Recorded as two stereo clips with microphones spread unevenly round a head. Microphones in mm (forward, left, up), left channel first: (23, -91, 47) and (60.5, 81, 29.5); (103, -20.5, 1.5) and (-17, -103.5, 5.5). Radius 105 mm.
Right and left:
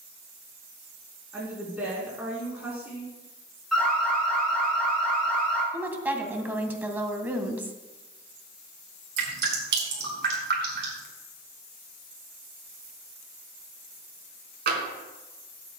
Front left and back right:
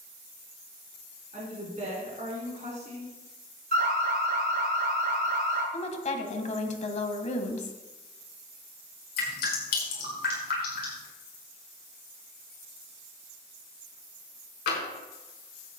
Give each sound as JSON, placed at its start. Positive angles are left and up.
{"t": 1.3, "sound": "a woman speaking", "azimuth_deg": 160, "distance_m": 3.5}
{"t": 3.7, "sound": "an alarm", "azimuth_deg": 165, "distance_m": 5.5}
{"t": 5.7, "sound": "a woman speaking", "azimuth_deg": 0, "distance_m": 1.8}
{"t": 9.2, "sound": "dripping", "azimuth_deg": 55, "distance_m": 4.5}
{"t": 14.7, "sound": "tapping", "azimuth_deg": 55, "distance_m": 4.5}